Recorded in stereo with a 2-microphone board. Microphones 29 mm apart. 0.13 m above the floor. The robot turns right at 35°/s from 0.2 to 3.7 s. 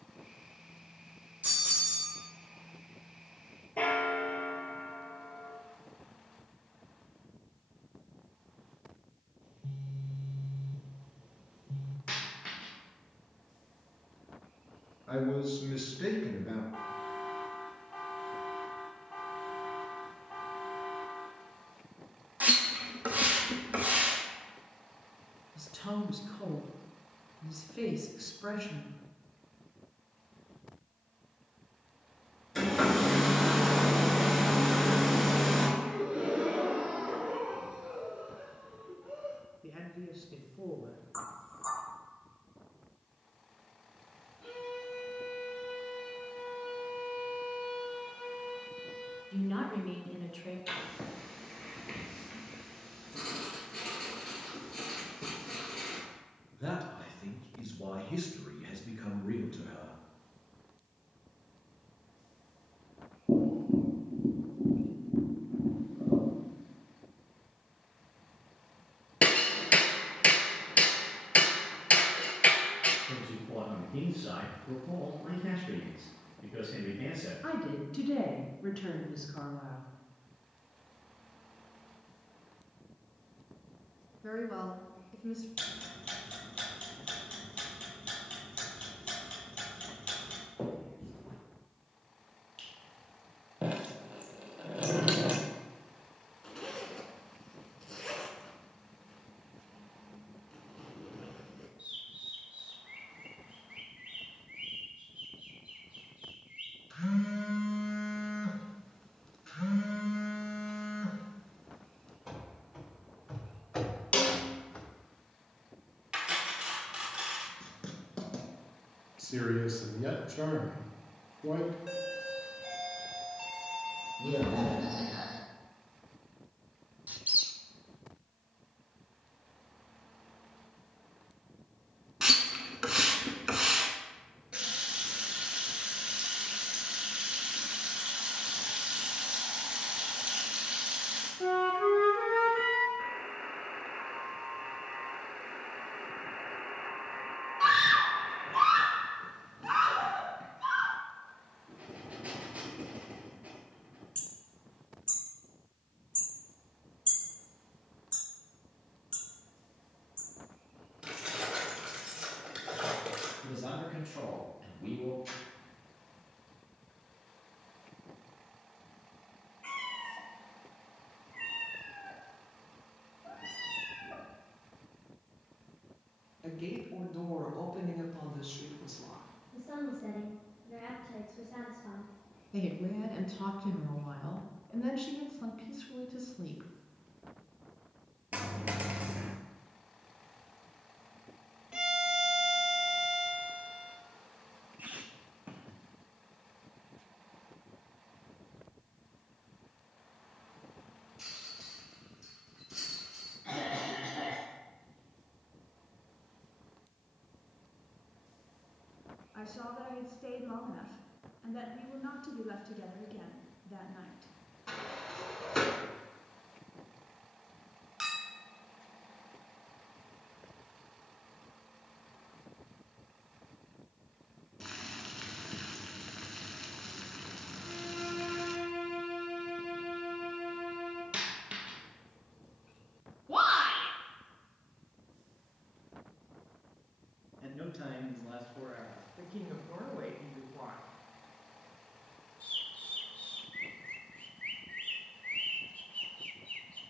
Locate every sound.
1.4 s a bell: 75° right (ahead or behind), 3 m; by 2.2 s 60° right (ahead or behind), 3 m
3.8 s a bell: 55° left (ahead or behind), 0.6 m
9.4 s a phone buzzing: 45° right (ahead or behind), 0.7 m
12.1 s a dropped coin: 40° left (ahead or behind), 2.5 m
15.1 s a man speaking: 15° left (ahead or behind), 2 m
16.7 s a buzzer: 10° left (ahead or behind), 1.8 m
22.4 s a splash: 75° right (ahead or behind), 1.4 m
25.6 s a woman speaking: 5° right (ahead or behind), 1.3 m
32.5 s a hair dryer: 5° left (ahead or behind), 1.5 m
35.8 s a gasp: 50° right (ahead or behind), 1.5 m
39.6 s a man speaking: 15° left (ahead or behind), 1.3 m
41.1 s knocking: 10° left (ahead or behind), 1.6 m
44.4 s a violin: 35° left (ahead or behind), 3 m
49.3 s a woman speaking: 5° left (ahead or behind), 1.3 m
50.7 s writing: 15° left (ahead or behind), 2 m
56.6 s a man speaking: 15° left (ahead or behind), 1.7 m
63.3 s tapping: 50° right (ahead or behind), 1.5 m
69.2 s hammering: 55° left (ahead or behind), 0.7 m
73.1 s a man speaking: 10° left (ahead or behind), 1.8 m
77.4 s a woman speaking: 30° left (ahead or behind), 1.5 m
84.2 s a woman speaking: centre (ahead or behind), 1.1 m
85.6 s ticking: 40° left (ahead or behind), 3 m
90.6 s a finger snap: 15° left (ahead or behind), 2.5 m
93.6 s dripping: 50° right (ahead or behind), 1.2 m
96.4 s a zipper: 25° left (ahead or behind), 0.8 m
101.8 s a bird: 40° right (ahead or behind), 2.5 m
106.9 s a phone buzzing: 20° left (ahead or behind), 0.9 m
112.3 s running footsteps: 5° right (ahead or behind), 2.5 m; by 114.9 s 40° left (ahead or behind), 1.3 m
114.1 s a snare drum: 60° left (ahead or behind), 1.3 m
116.1 s cutlery clinking: 30° right (ahead or behind), 2 m
117.6 s writing: 30° left (ahead or behind), 1.2 m
119.2 s a man speaking: 5° right (ahead or behind), 1.9 m
121.9 s a doorbell: 20° right (ahead or behind), 1.5 m
124.4 s a cupboard door: 35° right (ahead or behind), 1.1 m
127.1 s a squeak: 90° right, 0.5 m
132.2 s a splash: 20° right (ahead or behind), 0.8 m
134.5 s a running tap: 40° right (ahead or behind), 1.3 m
141.4 s a flute: 40° left (ahead or behind), 1.5 m
143.0 s a buzzer: 20° right (ahead or behind), 1.1 m
147.6 s a scream: 20° right (ahead or behind), 1.2 m
151.7 s breathing: 60° right (ahead or behind), 1.5 m
154.2 s hammering: 30° left (ahead or behind), 1.1 m
161.0 s keys jangling: 30° right (ahead or behind), 2 m
163.4 s a man speaking: 25° right (ahead or behind), 2.5 m
165.2 s crumpling: 5° left (ahead or behind), 3 m
169.6 s a cat meowing: 55° left (ahead or behind), 1.3 m
176.4 s a woman speaking: 5° right (ahead or behind), 3 m
179.5 s a woman speaking: 10° left (ahead or behind), 2.5 m
182.5 s a woman speaking: 20° left (ahead or behind), 1.1 m
188.3 s a dropped coin: 70° right (ahead or behind), 0.7 m
191.7 s a violin: 35° right (ahead or behind), 0.7 m
194.8 s a squeak: 85° right, 0.6 m
201.2 s a rattle: 10° right (ahead or behind), 2.5 m
203.4 s a cough: 45° left (ahead or behind), 2 m
209.3 s a woman speaking: 20° left (ahead or behind), 1.1 m
214.7 s a sliding door: 15° left (ahead or behind), 1.0 m
218.0 s a clink: 10° right (ahead or behind), 0.7 m
224.6 s boiling: 10° left (ahead or behind), 0.8 m
227.6 s a violin: centre (ahead or behind), 2.5 m
231.1 s a dropped coin: 45° right (ahead or behind), 1.6 m
233.3 s a shout: 20° right (ahead or behind), 1.0 m
237.4 s a man speaking: 20° right (ahead or behind), 1.9 m
239.2 s a woman speaking: 40° right (ahead or behind), 1.5 m
242.4 s a bird: 60° left (ahead or behind), 0.7 m